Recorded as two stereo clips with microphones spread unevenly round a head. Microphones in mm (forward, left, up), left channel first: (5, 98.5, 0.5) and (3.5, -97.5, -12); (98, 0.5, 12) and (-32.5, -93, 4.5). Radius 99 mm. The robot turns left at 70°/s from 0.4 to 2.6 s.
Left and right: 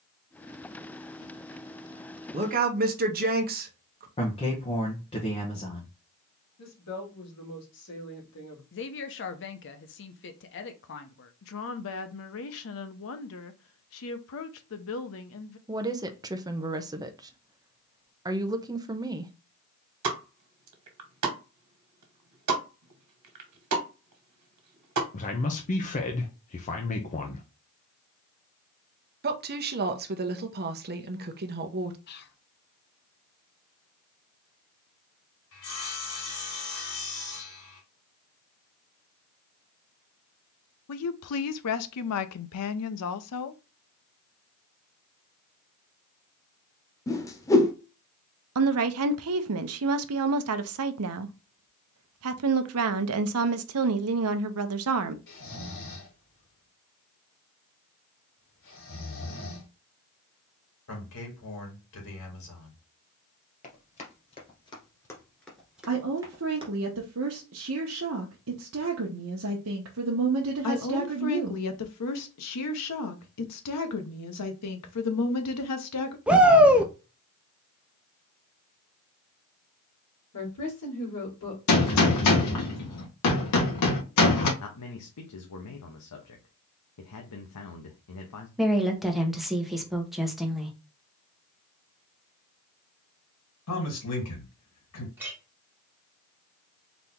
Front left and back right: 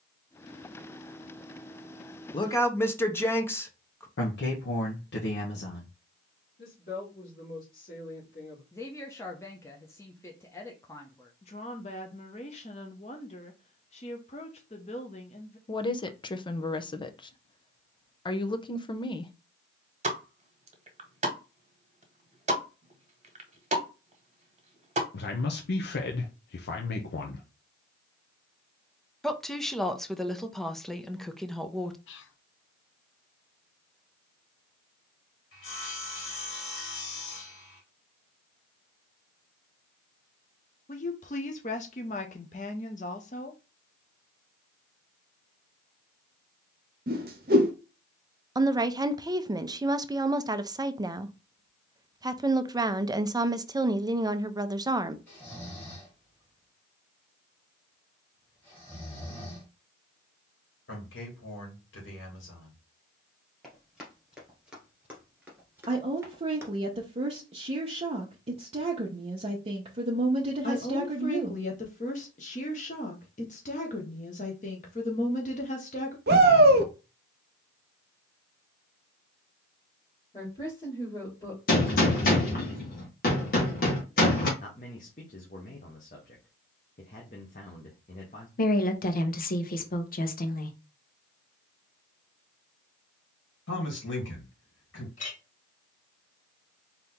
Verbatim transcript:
Look out, Mister Jenks! From Cape Horn to the Amazon. This belt was the most salient thing about. Xavier Scharwenka has seen fit to edit Kleinwork. Drawn by admiration and wonder, she approached the building and. What is it, Trifon Borisovich? Are you looking for me? I must be fed if I make one. Chop two shallots with a little parsley and cook in hot water. Will you please rescue my companions also? On the right-hand pavement. She must be almost out of sight now. Catherine looked round and saw Miss Tilney leaning on her brother's arm. From Cape Horn to the Amazon. I own frankly at the first sheer shock it staggered me as I think for the moment it has I staggered own frankly you. At the first sheer shock it staggered me as I think for the moment it has staggered. For a person who wrote books. Not many speeches were made on the subject. It had been found inadvisable. Mary looked at him to see if he spoke jestingly. Thomas Lincoln. Con-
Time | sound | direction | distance
2.3 | a man speaking | 25° right | 0.9 m
4.2 | a man speaking | 30° left | 0.9 m
6.6 | a woman speaking | 85° left | 2.5 m
8.7 | a woman speaking | 110° left | 0.7 m
11.4 | a woman speaking | 95° left | 0.7 m
15.7 | a woman speaking | 20° right | 0.6 m
20.0 | a pop | 95° right | 1.4 m
25.1 | a man speaking | 40° left | 0.6 m
29.2 | a woman speaking | 50° right | 0.7 m
32.1 | whispering | 50° left | 0.7 m
35.5 | sawing | 75° left | 3 m
40.9 | a woman speaking | 95° left | 0.6 m
47.1 | a whoosh | 165° left | 0.7 m
48.5 | a woman speaking | 75° right | 0.6 m
55.3 | snoring | 120° left | 2.5 m
60.9 | a man speaking | 75° left | 2.5 m
63.6 | running footsteps | 125° left | 2 m
65.9 | a woman speaking | 95° right | 0.9 m
70.6 | a woman speaking | 95° left | 1.0 m
76.3 | a shout | 175° right | 0.8 m
80.3 | a woman speaking | 110° left | 2 m
81.7 | a gunshot | 90° left | 1.7 m
84.6 | a man speaking | 95° left | 0.9 m
88.6 | a woman speaking | straight ahead | 1.0 m
93.7 | a man speaking | 75° left | 2.5 m
95.2 | a clink | 10° right | 1.5 m